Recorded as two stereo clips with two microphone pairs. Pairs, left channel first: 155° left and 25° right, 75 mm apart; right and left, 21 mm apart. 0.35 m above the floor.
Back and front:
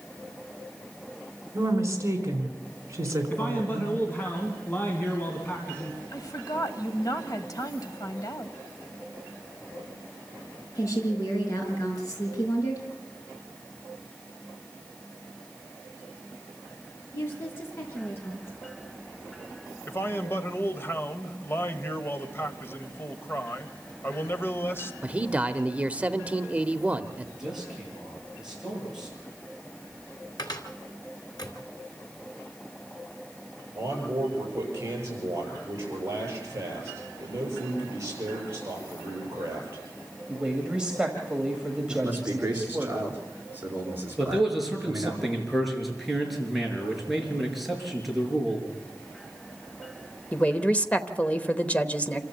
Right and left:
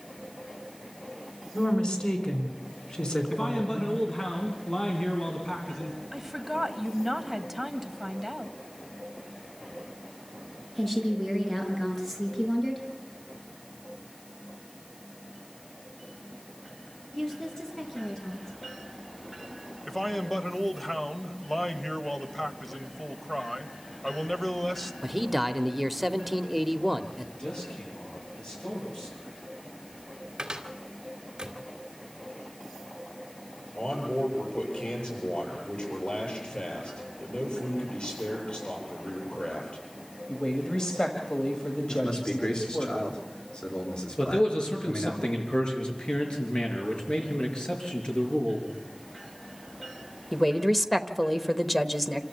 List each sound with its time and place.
1.5 s a woman speaking: 70° right, 4 m
3.3 s a man speaking: 140° right, 2.5 m
6.1 s a woman speaking: 175° left, 1.5 m
10.8 s a woman speaking: 160° right, 6 m
17.1 s a woman speaking: 145° right, 3.5 m
19.9 s a man speaking: 160° right, 1.3 m
25.0 s a man speaking: 10° right, 0.8 m
27.4 s a man speaking: 105° right, 9.5 m
30.4 s a cupboard door: 130° left, 2.5 m
33.8 s a man speaking: 75° right, 8.5 m
40.3 s a woman speaking: 100° right, 1.9 m
41.9 s a man speaking: 85° right, 5 m
44.2 s a man speaking: 115° right, 5 m
50.3 s a woman speaking: 155° right, 0.9 m